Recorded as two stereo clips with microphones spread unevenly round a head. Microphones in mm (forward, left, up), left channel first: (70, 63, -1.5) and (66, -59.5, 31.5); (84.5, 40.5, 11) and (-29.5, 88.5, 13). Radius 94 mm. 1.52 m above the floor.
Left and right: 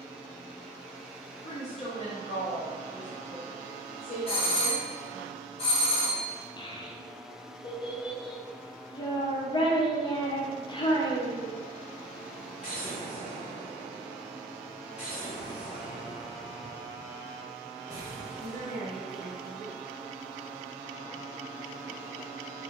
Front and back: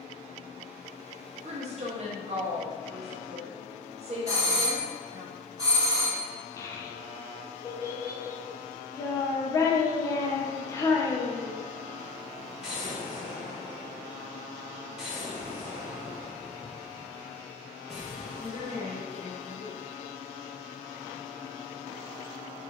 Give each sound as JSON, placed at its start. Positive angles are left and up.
{"t": 1.4, "sound": "a woman speaking", "azimuth_deg": 120, "distance_m": 0.7}
{"t": 4.3, "sound": "a doorbell", "azimuth_deg": 95, "distance_m": 1.3}
{"t": 6.6, "sound": "a child speaking", "azimuth_deg": 35, "distance_m": 0.5}
{"t": 12.6, "sound": "an explosion", "azimuth_deg": 70, "distance_m": 2.0}
{"t": 18.4, "sound": "a woman speaking", "azimuth_deg": -105, "distance_m": 1.1}